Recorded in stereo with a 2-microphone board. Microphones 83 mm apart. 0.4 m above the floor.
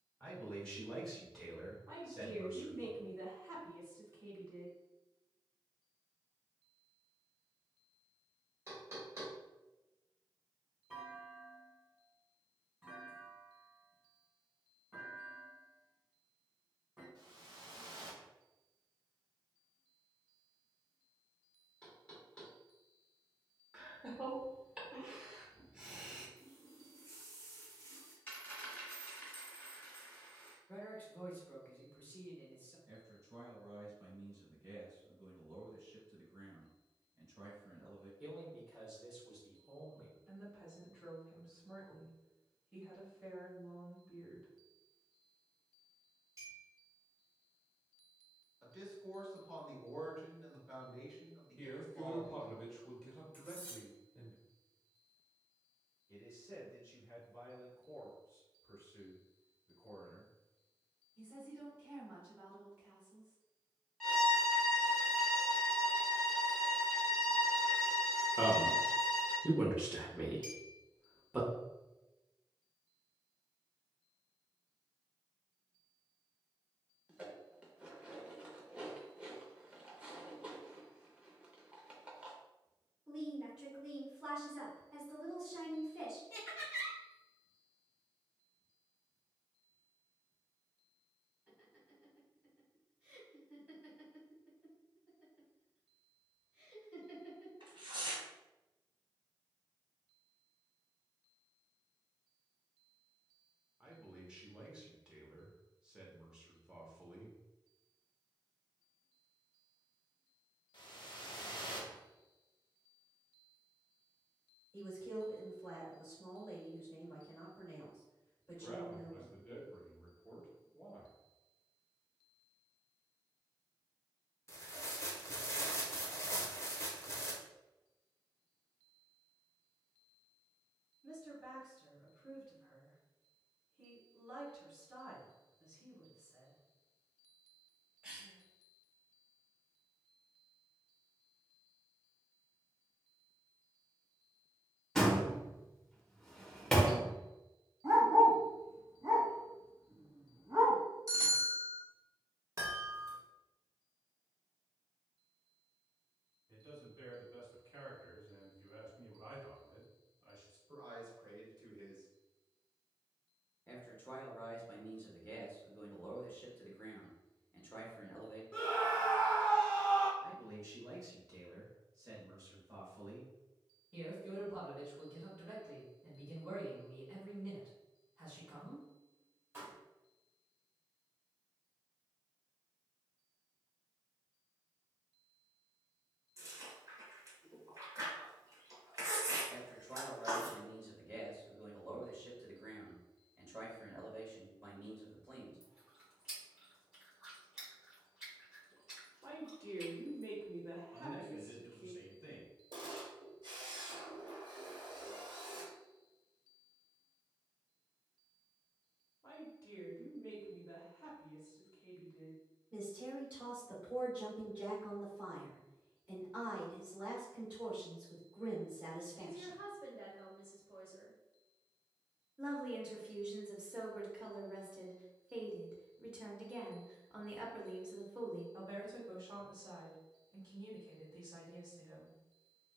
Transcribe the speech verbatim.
I believe she likes you, Taylor, My said dear, you Mercer. make me the happiest of Katydid. Oh. Frederick's voice broke as he proceeded in his... After a trial rise by means of the gas, we're going to lower the ship to the ground and try for an elevator. Feeling because this was the only... And the peasant drove him smartly. He had a fair, long beard. A discourse upon the origin and the foundation of the... Here, Fyodor Pavlovich will get up directly and... It is said that you had violent quarrels, pursued the coroner. He says he don't care much about old castles. Ah, you understand me. But... Gleam after gleam flashes up as the little shining fish... I believe she likes you, Taylor, said Mercer thoughtfully. He was killed in the flat of a small lady whose name I cannot pronounce, but she Brown was the dead body report. Why? Mister Baxter approved of her. He liked her style, as he would have said. It doesn't bear the best of characters, and if you ask me what I thought of it, I should... Her eyes prayed to his... After a trial rise by means of the gas, we're going to lower the ship to the ground and try for an elevator... I believe she likes you, Taylor, said Mercer thoughtfully. Here, Fyodor Pavlovich will get up directly and begin worrying me every minute. Has she come? After a trial rise by means of the gas, we're going to lower the ship to the ground and try for an elevation by means of the planes. My dear, you make me the happiest. On the next visit, do the same thing. My dear, you make me the happiest of Katydid. Miss Terry tossed the poor jumping jack on the fire and eyed his last contortions with grim satisfaction. Is your husband at home, Missus Poyser? Lovely interfusions of sobered color rested, faded, returned again on the upper leaves of the foliage. Alberta Beauchamp aside and communicated these ideas to him.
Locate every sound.
0.2 s a man speaking: 20° left (ahead or behind), 1.6 m; by 2.9 s 20° right (ahead or behind), 1.9 m
1.9 s a woman speaking: 40° right (ahead or behind), 1.4 m
8.7 s knocking: 30° right (ahead or behind), 1.2 m
10.9 s a clunk: 10° right (ahead or behind), 1.6 m
17.1 s a whoosh: 65° right (ahead or behind), 1.0 m
21.8 s knocking: 15° left (ahead or behind), 1.0 m
23.7 s laughter: 10° right (ahead or behind), 0.8 m
26.4 s a running tap: 35° left (ahead or behind), 0.8 m
28.3 s a dropped coin: 20° left (ahead or behind), 1.1 m
30.7 s a man speaking: 20° left (ahead or behind), 0.9 m
32.9 s a man speaking: 35° right (ahead or behind), 2.0 m
38.2 s a man speaking: 5° right (ahead or behind), 1.3 m
40.3 s a woman speaking: 20° right (ahead or behind), 1.8 m
46.4 s a clink: 40° right (ahead or behind), 1.2 m
48.6 s a man speaking: 5° right (ahead or behind), 1.1 m
51.6 s a man speaking: 5° left (ahead or behind), 1.4 m
53.3 s cutlery clinking: 15° left (ahead or behind), 1.2 m
56.1 s a man speaking: 35° left (ahead or behind), 1.1 m
61.2 s a woman speaking: 20° right (ahead or behind), 1.2 m
64.0 s a violin: 5° left (ahead or behind), 1.5 m
68.4 s a man speaking: 15° right (ahead or behind), 0.8 m
70.4 s a clink: 65° right (ahead or behind), 1.7 m
77.1 s dishes clattering: 15° right (ahead or behind), 0.7 m
83.1 s a woman speaking: 10° right (ahead or behind), 1.2 m
86.3 s laughter: 25° left (ahead or behind), 1.0 m
91.5 s laughter: 20° right (ahead or behind), 2.0 m
97.6 s tearing paper: 75° right (ahead or behind), 1.9 m
103.8 s a man speaking: 10° right (ahead or behind), 0.8 m
110.7 s a whoosh: 70° left (ahead or behind), 0.7 m
114.7 s a woman speaking: 25° left (ahead or behind), 1.5 m
118.6 s a man speaking: 15° left (ahead or behind), 0.9 m
124.5 s tearing paper: 35° left (ahead or behind), 0.6 m
131.0 s a woman speaking: 15° right (ahead or behind), 1.8 m
138.0 s a cough: 10° right (ahead or behind), 0.7 m
144.9 s a door slam: 5° left (ahead or behind), 0.6 m
147.8 s a dog barking: 35° right (ahead or behind), 1.0 m
151.1 s a bell: 45° right (ahead or behind), 1.2 m
152.6 s a chime: 35° right (ahead or behind), 1.1 m
156.5 s a man speaking: 55° right (ahead or behind), 1.8 m
160.7 s a man speaking: 50° right (ahead or behind), 1.4 m
163.7 s a man speaking: 25° left (ahead or behind), 0.8 m
168.5 s a scream: 15° left (ahead or behind), 0.8 m
170.2 s a man speaking: 40° right (ahead or behind), 1.4 m
173.9 s a man speaking: 10° right (ahead or behind), 1.8 m
179.5 s a pop: 20° right (ahead or behind), 1.8 m
186.4 s chewing: 40° right (ahead or behind), 1.2 m
189.5 s a man speaking: 20° right (ahead or behind), 1.2 m
195.6 s chewing: 10° right (ahead or behind), 1.6 m
199.2 s a woman speaking: 35° right (ahead or behind), 1.0 m
200.9 s a man speaking: 35° right (ahead or behind), 1.4 m
202.7 s a camera shutter: 65° right (ahead or behind), 1.6 m
209.2 s a woman speaking: 35° left (ahead or behind), 1.2 m
212.7 s a woman speaking: 15° right (ahead or behind), 1.4 m
219.2 s a woman speaking: 25° right (ahead or behind), 1.9 m
222.4 s a woman speaking: 10° right (ahead or behind), 0.8 m
228.5 s a woman speaking: 50° right (ahead or behind), 1.8 m